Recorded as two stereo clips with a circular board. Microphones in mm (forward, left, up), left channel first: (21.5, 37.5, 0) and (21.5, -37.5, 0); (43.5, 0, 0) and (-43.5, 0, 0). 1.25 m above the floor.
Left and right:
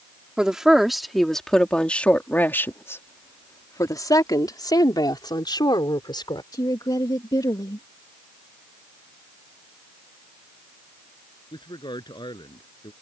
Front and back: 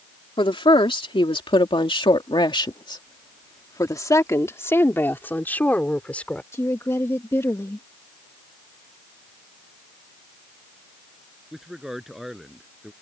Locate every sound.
0.4 s a woman speaking: 10° right; by 6.4 s 75° left
6.5 s a woman speaking: 60° left
11.5 s a man speaking: 95° left